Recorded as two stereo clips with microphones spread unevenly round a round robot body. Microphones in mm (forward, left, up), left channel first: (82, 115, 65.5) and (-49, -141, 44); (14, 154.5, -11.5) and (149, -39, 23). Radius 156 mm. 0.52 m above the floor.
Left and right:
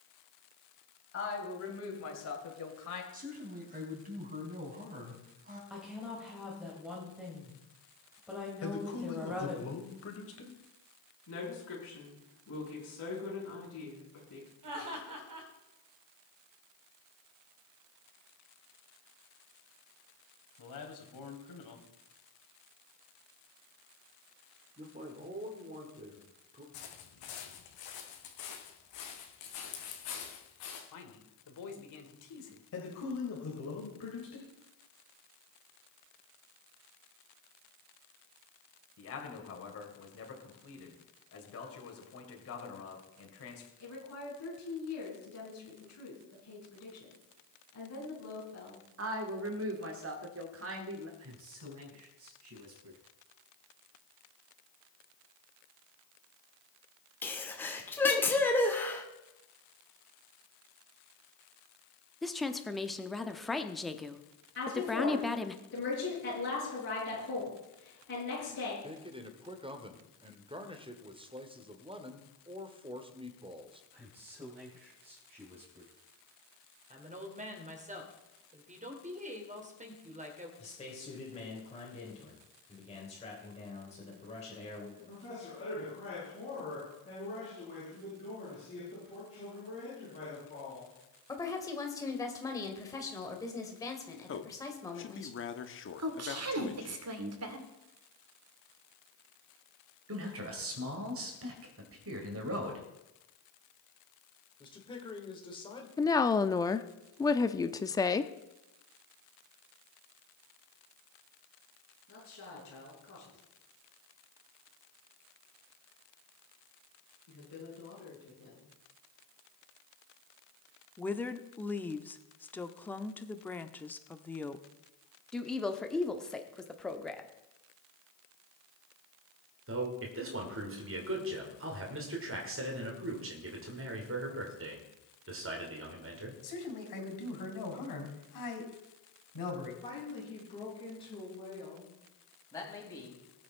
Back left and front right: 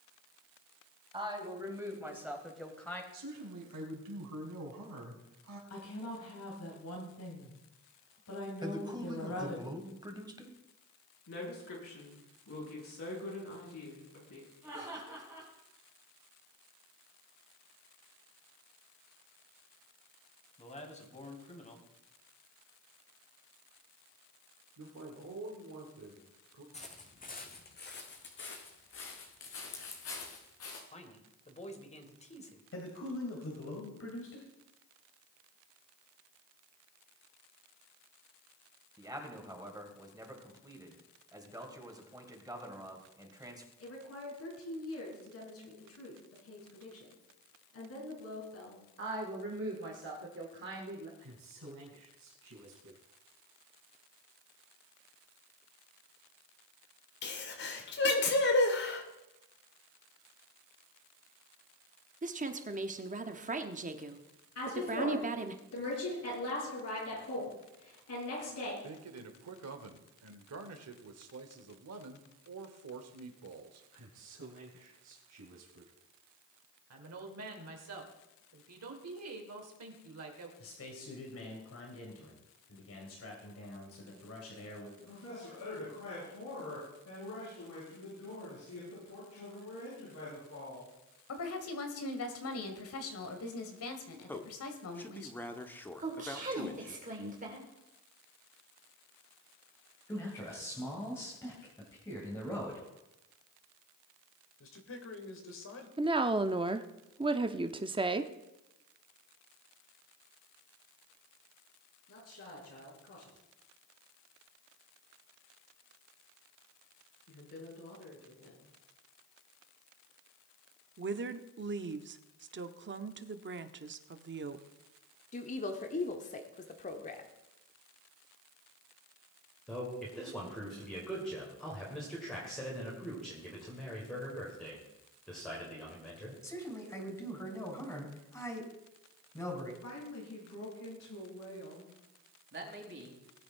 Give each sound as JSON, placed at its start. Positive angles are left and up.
{"t": 1.1, "sound": "a woman speaking", "azimuth_deg": 15, "distance_m": 3.5}
{"t": 3.1, "sound": "a man speaking", "azimuth_deg": -55, "distance_m": 3.5}
{"t": 5.7, "sound": "a woman speaking", "azimuth_deg": 155, "distance_m": 2.5}
{"t": 8.6, "sound": "a man speaking", "azimuth_deg": 20, "distance_m": 2.5}
{"t": 11.3, "sound": "a woman speaking", "azimuth_deg": 105, "distance_m": 7.5}
{"t": 14.6, "sound": "laughter", "azimuth_deg": -140, "distance_m": 4.0}
{"t": 20.6, "sound": "a man speaking", "azimuth_deg": 65, "distance_m": 3.0}
{"t": 24.8, "sound": "a man speaking", "azimuth_deg": -60, "distance_m": 2.0}
{"t": 26.7, "sound": "footsteps", "azimuth_deg": 60, "distance_m": 2.0}
{"t": 30.9, "sound": "a man speaking", "azimuth_deg": 70, "distance_m": 2.5}
{"t": 32.7, "sound": "a man speaking", "azimuth_deg": 100, "distance_m": 2.5}
{"t": 39.0, "sound": "a man speaking", "azimuth_deg": 20, "distance_m": 2.5}
{"t": 43.8, "sound": "a woman speaking", "azimuth_deg": 105, "distance_m": 5.5}
{"t": 49.0, "sound": "a woman speaking", "azimuth_deg": -100, "distance_m": 1.8}
{"t": 51.2, "sound": "a man speaking", "azimuth_deg": -80, "distance_m": 5.0}
{"t": 57.2, "sound": "a sneeze", "azimuth_deg": 150, "distance_m": 1.9}
{"t": 62.2, "sound": "a woman speaking", "azimuth_deg": -35, "distance_m": 1.0}
{"t": 64.5, "sound": "a woman speaking", "azimuth_deg": 115, "distance_m": 8.5}
{"t": 68.8, "sound": "a man speaking", "azimuth_deg": -50, "distance_m": 1.5}
{"t": 73.9, "sound": "a man speaking", "azimuth_deg": -50, "distance_m": 3.0}
{"t": 76.9, "sound": "a woman speaking", "azimuth_deg": -55, "distance_m": 2.5}
{"t": 80.6, "sound": "a man speaking", "azimuth_deg": 130, "distance_m": 3.0}
{"t": 85.0, "sound": "a man speaking", "azimuth_deg": 130, "distance_m": 8.5}
{"t": 91.3, "sound": "a woman speaking", "azimuth_deg": 145, "distance_m": 2.0}
{"t": 94.3, "sound": "a man speaking", "azimuth_deg": 60, "distance_m": 1.3}
{"t": 96.0, "sound": "a woman speaking", "azimuth_deg": -120, "distance_m": 2.0}
{"t": 100.1, "sound": "a man speaking", "azimuth_deg": -155, "distance_m": 2.5}
{"t": 104.6, "sound": "a man speaking", "azimuth_deg": 135, "distance_m": 2.0}
{"t": 106.0, "sound": "a woman speaking", "azimuth_deg": -5, "distance_m": 0.7}
{"t": 112.1, "sound": "a man speaking", "azimuth_deg": 110, "distance_m": 7.5}
{"t": 117.3, "sound": "a woman speaking", "azimuth_deg": 105, "distance_m": 7.5}
{"t": 121.0, "sound": "a woman speaking", "azimuth_deg": -25, "distance_m": 0.9}
{"t": 125.3, "sound": "a woman speaking", "azimuth_deg": 155, "distance_m": 0.9}
{"t": 129.7, "sound": "a man speaking", "azimuth_deg": -150, "distance_m": 2.5}
{"t": 136.4, "sound": "a man speaking", "azimuth_deg": 50, "distance_m": 3.5}
{"t": 139.8, "sound": "a woman speaking", "azimuth_deg": 135, "distance_m": 7.0}
{"t": 142.5, "sound": "a man speaking", "azimuth_deg": -15, "distance_m": 4.0}